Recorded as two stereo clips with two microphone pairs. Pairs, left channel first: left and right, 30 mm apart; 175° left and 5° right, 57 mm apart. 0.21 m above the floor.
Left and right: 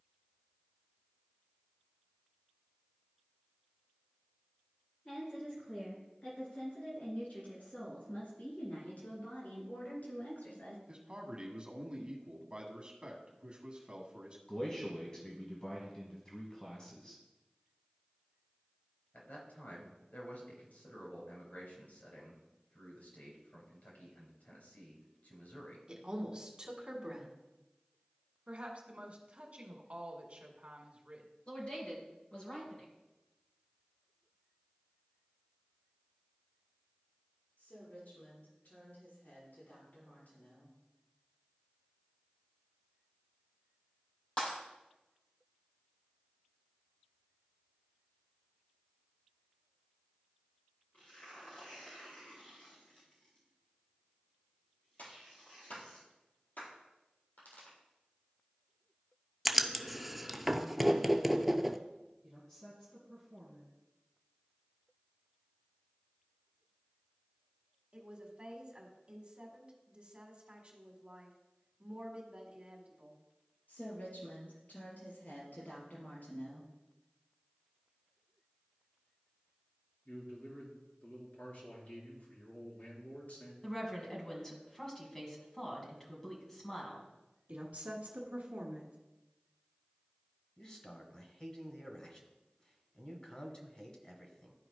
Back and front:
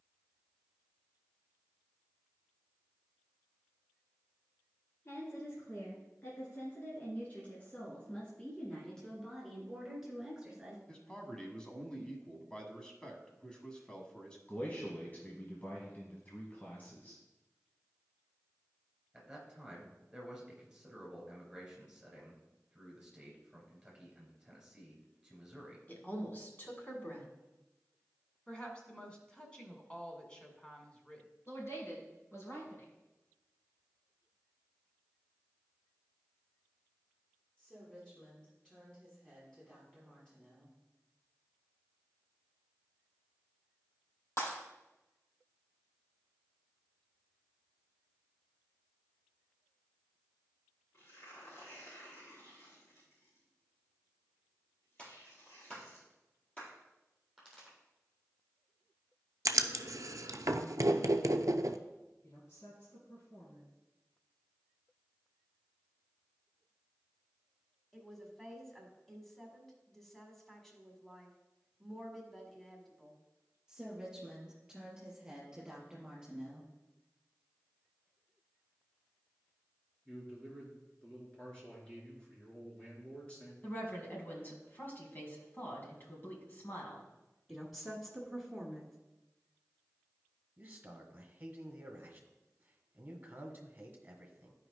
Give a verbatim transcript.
Hence it is clear that the sensitive and nutritive souls must be united to a body in order to exercise. His poverty was only equaled by the respect which was felt for his. Glacial lakes may be divided into three classes. At that time, there was a considerable emigration setting through the state from Kentucky and Tennessee to Missouri. It almost took her breath. Perhaps the most touching of all that Chopin has written. Lord David was ripening. Sir Richmond turned his head to Doctor Martineau. It upsets the performance. It was a phase of incipient dissatisfaction with life, morbid but inevitable. Sir Richmond turned his head to Doctor Martineau. You have delivered the little parcel I gave you for your old landlord, Sam? The Reverend Edwin's frosty face thawed into a bleak smile. It upsets the performance. You start by hating the irrational, and you come to hate everything.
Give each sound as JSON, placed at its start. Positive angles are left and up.
{"t": 5.0, "sound": "a woman speaking", "azimuth_deg": 145, "distance_m": 3.0}
{"t": 10.9, "sound": "a man speaking", "azimuth_deg": -115, "distance_m": 1.5}
{"t": 14.5, "sound": "a man speaking", "azimuth_deg": 140, "distance_m": 1.2}
{"t": 19.1, "sound": "a man speaking", "azimuth_deg": 80, "distance_m": 3.0}
{"t": 25.9, "sound": "a woman speaking", "azimuth_deg": -140, "distance_m": 1.8}
{"t": 28.5, "sound": "a woman speaking", "azimuth_deg": -115, "distance_m": 1.5}
{"t": 31.5, "sound": "a woman speaking", "azimuth_deg": 145, "distance_m": 4.0}
{"t": 37.6, "sound": "a woman speaking", "azimuth_deg": 100, "distance_m": 4.5}
{"t": 44.4, "sound": "breaking glass", "azimuth_deg": 145, "distance_m": 4.0}
{"t": 50.9, "sound": "tearing paper", "azimuth_deg": 140, "distance_m": 4.0}
{"t": 55.0, "sound": "a clap", "azimuth_deg": 105, "distance_m": 4.0}
{"t": 57.4, "sound": "a pop", "azimuth_deg": 95, "distance_m": 3.5}
{"t": 59.5, "sound": "writing", "azimuth_deg": 0, "distance_m": 0.6}
{"t": 62.2, "sound": "a woman speaking", "azimuth_deg": 160, "distance_m": 2.0}
{"t": 67.9, "sound": "a woman speaking", "azimuth_deg": -100, "distance_m": 1.6}
{"t": 73.7, "sound": "a woman speaking", "azimuth_deg": 75, "distance_m": 4.5}
{"t": 80.0, "sound": "a man speaking", "azimuth_deg": 105, "distance_m": 3.5}
{"t": 83.6, "sound": "a woman speaking", "azimuth_deg": 155, "distance_m": 2.0}
{"t": 87.5, "sound": "a woman speaking", "azimuth_deg": -95, "distance_m": 1.4}
{"t": 90.6, "sound": "a man speaking", "azimuth_deg": 40, "distance_m": 1.4}